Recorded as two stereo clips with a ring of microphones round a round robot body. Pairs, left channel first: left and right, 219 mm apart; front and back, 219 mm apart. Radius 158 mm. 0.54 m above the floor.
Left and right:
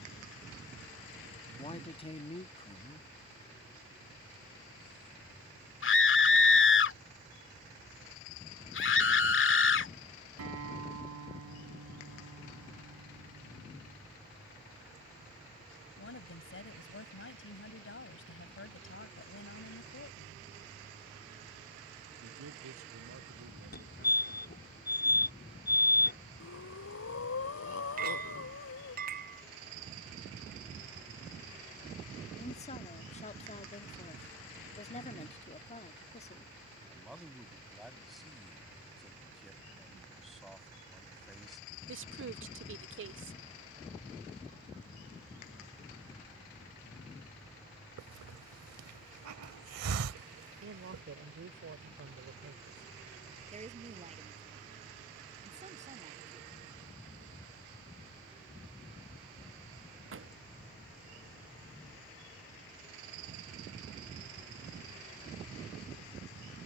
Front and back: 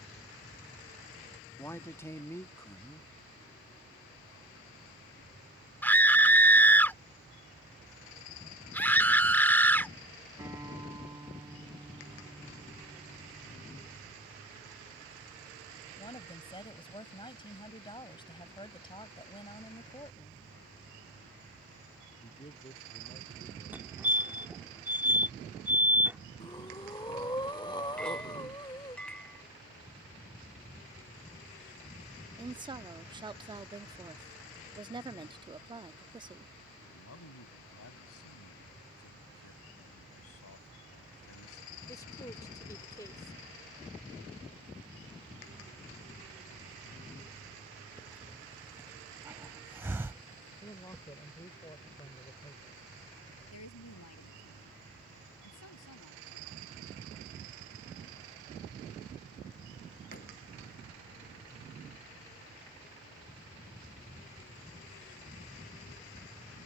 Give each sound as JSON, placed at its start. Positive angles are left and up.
{"t": 1.6, "sound": "a man speaking", "azimuth_deg": 65}
{"t": 5.8, "sound": "a scream", "azimuth_deg": 80}
{"t": 10.4, "sound": "a guitar", "azimuth_deg": -100}
{"t": 16.0, "sound": "a woman speaking", "azimuth_deg": 65}
{"t": 22.2, "sound": "a man speaking", "azimuth_deg": -75}
{"t": 23.7, "sound": "a fire alarm", "azimuth_deg": 100}
{"t": 26.4, "sound": "breathing", "azimuth_deg": 70}
{"t": 28.0, "sound": "a clink", "azimuth_deg": -85}
{"t": 32.4, "sound": "a woman speaking", "azimuth_deg": 125}
{"t": 36.8, "sound": "a man speaking", "azimuth_deg": 0}
{"t": 41.9, "sound": "a woman speaking", "azimuth_deg": -75}
{"t": 48.0, "sound": "a hiss", "azimuth_deg": -100}
{"t": 50.6, "sound": "a woman speaking", "azimuth_deg": -75}
{"t": 53.5, "sound": "a woman speaking", "azimuth_deg": -30}
{"t": 60.1, "sound": "a pop", "azimuth_deg": -65}